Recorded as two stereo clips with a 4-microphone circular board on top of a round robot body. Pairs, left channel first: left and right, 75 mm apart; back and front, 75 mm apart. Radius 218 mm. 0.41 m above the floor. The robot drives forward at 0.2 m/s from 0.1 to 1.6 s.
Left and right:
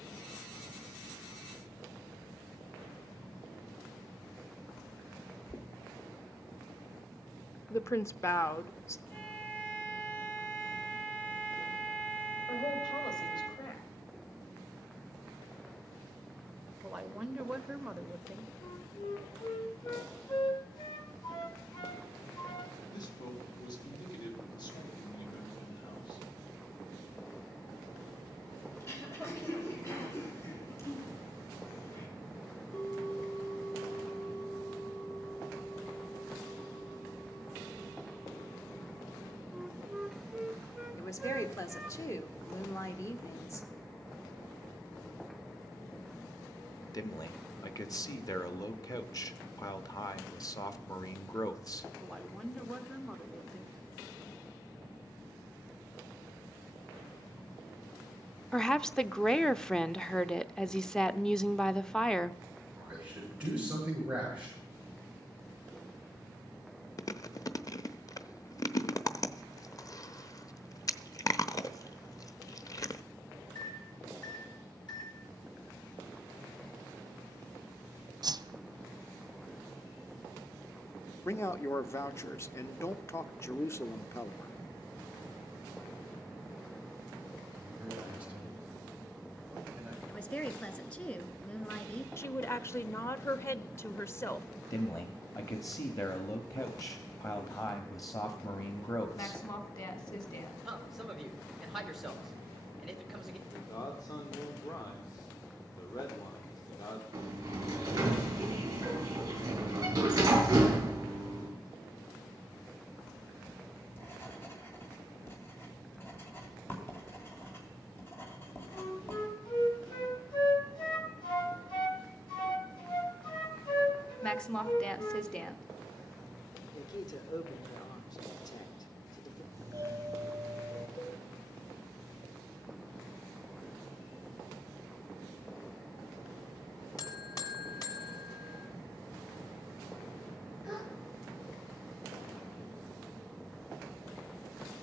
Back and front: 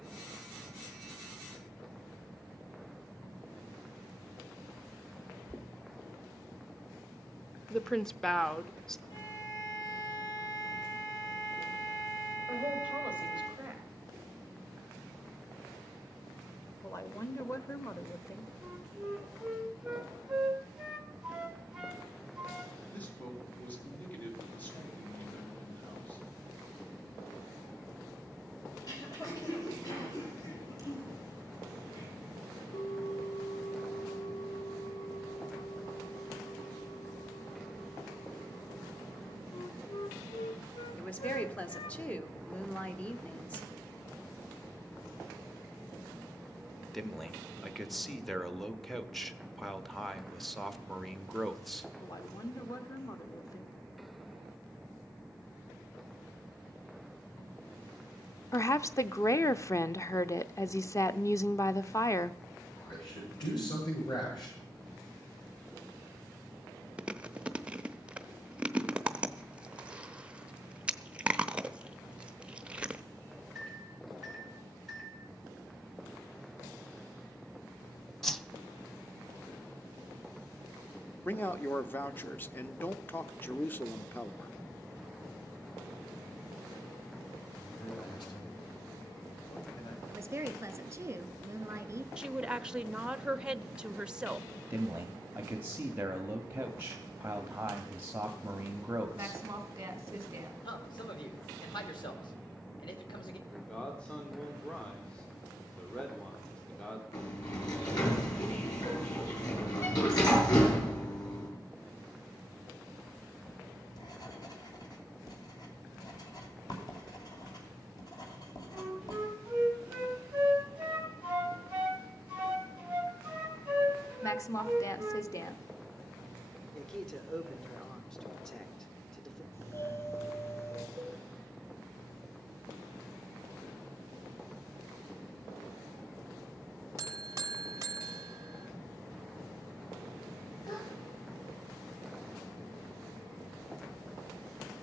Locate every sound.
5.5 s knocking: 115° left, 1.6 m
7.7 s a woman speaking: 100° left, 0.9 m
9.1 s a violin: 155° left, 4 m
12.5 s a woman speaking: 70° left, 3 m
16.8 s a woman speaking: 165° right, 1.4 m
18.6 s a flute: 80° left, 2 m
22.9 s a man speaking: 115° left, 3.5 m
28.7 s throat clearing: 145° left, 4.5 m
32.7 s a bell: 160° left, 1.0 m
39.5 s a flute: 175° right, 0.7 m
41.0 s a woman speaking: 115° left, 1.7 m
46.9 s a man speaking: 95° left, 1.5 m
52.0 s a woman speaking: 170° left, 1.9 m
58.5 s a woman speaking: 165° left, 0.9 m
62.8 s a man speaking: 170° right, 8.5 m
67.0 s chewing: 70° left, 1.0 m
73.5 s a microwave: 90° left, 4.5 m
78.2 s a whoosh: 95° right, 0.6 m
81.2 s a man speaking: 125° left, 1.0 m
87.6 s a man speaking: 165° right, 4.5 m
90.1 s a woman speaking: 30° left, 1.5 m
92.2 s a woman speaking: 70° left, 0.9 m
94.7 s a man speaking: 55° left, 1.4 m
99.1 s a woman speaking: 55° left, 3 m
100.7 s a man speaking: straight behind, 2.5 m
103.5 s a man speaking: 105° left, 2.0 m
107.1 s a sliding door: 140° right, 3.5 m
113.5 s writing: 150° left, 3 m
118.7 s a flute: 70° left, 3.5 m
124.2 s a woman speaking: 160° left, 1.4 m
126.7 s a man speaking: 100° left, 1.9 m
129.5 s a doorbell: 135° right, 7.5 m
131.0 s a cowbell: 85° left, 3.5 m
137.0 s a buzzer: 50° left, 0.6 m
140.6 s a gasp: 175° right, 10 m